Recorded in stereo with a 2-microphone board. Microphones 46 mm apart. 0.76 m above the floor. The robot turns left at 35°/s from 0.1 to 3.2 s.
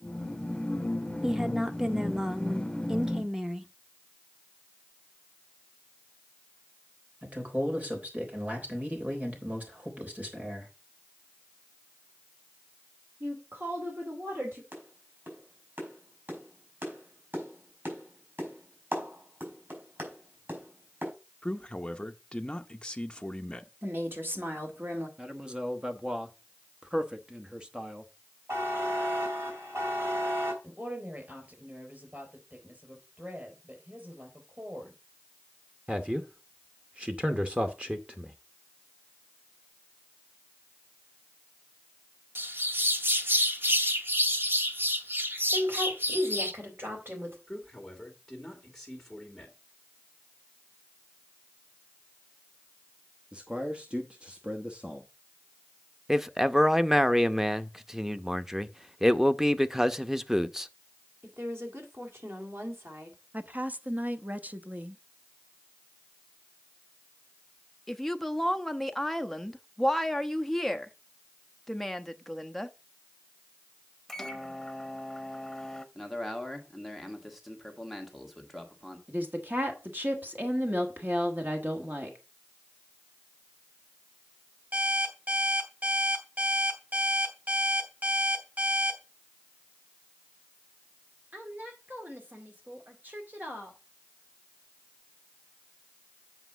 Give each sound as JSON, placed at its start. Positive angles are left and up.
{"t": 1.2, "sound": "a woman speaking", "side_deg": -10, "distance_m": 0.8}
{"t": 7.2, "sound": "a man speaking", "side_deg": -40, "distance_m": 3.5}
{"t": 13.2, "sound": "a woman speaking", "side_deg": -70, "distance_m": 2.5}
{"t": 14.7, "sound": "a clap", "side_deg": -55, "distance_m": 5.0}
{"t": 21.4, "sound": "a man speaking", "side_deg": 15, "distance_m": 0.7}
{"t": 23.8, "sound": "a woman speaking", "side_deg": -55, "distance_m": 2.0}
{"t": 25.2, "sound": "a man speaking", "side_deg": -25, "distance_m": 1.0}
{"t": 28.5, "sound": "a buzzer", "side_deg": -70, "distance_m": 2.5}
{"t": 30.6, "sound": "a woman speaking", "side_deg": -40, "distance_m": 4.0}
{"t": 35.9, "sound": "a man speaking", "side_deg": -30, "distance_m": 0.8}
{"t": 42.4, "sound": "a bird", "side_deg": -55, "distance_m": 1.1}
{"t": 45.5, "sound": "a woman speaking", "side_deg": -60, "distance_m": 4.0}
{"t": 47.5, "sound": "a man speaking", "side_deg": 0, "distance_m": 2.5}
{"t": 53.3, "sound": "a man speaking", "side_deg": -30, "distance_m": 0.9}
{"t": 56.1, "sound": "a man speaking", "side_deg": -10, "distance_m": 0.5}
{"t": 61.2, "sound": "a woman speaking", "side_deg": -65, "distance_m": 2.0}
{"t": 63.3, "sound": "a woman speaking", "side_deg": -40, "distance_m": 0.7}
{"t": 67.9, "sound": "a woman speaking", "side_deg": 0, "distance_m": 0.7}
{"t": 74.1, "sound": "a microwave", "side_deg": 5, "distance_m": 0.8}
{"t": 76.0, "sound": "a man speaking", "side_deg": -5, "distance_m": 1.6}
{"t": 79.1, "sound": "a woman speaking", "side_deg": -45, "distance_m": 1.3}
{"t": 84.7, "sound": "an alarm clock", "side_deg": -40, "distance_m": 2.5}
{"t": 91.3, "sound": "a woman speaking", "side_deg": -45, "distance_m": 1.8}